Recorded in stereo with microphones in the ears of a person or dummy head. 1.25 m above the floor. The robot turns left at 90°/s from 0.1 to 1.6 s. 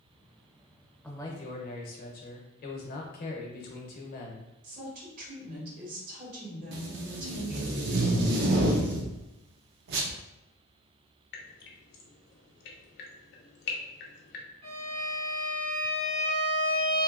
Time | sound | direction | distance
1.0 | a man speaking | straight behind | 0.8 m
4.6 | a woman speaking | 50° right (ahead or behind) | 1.9 m
6.7 | tape being pulled | 60° right (ahead or behind) | 0.6 m
11.3 | dripping | 60° left (ahead or behind) | 0.7 m
14.6 | a violin | 35° right (ahead or behind) | 1.3 m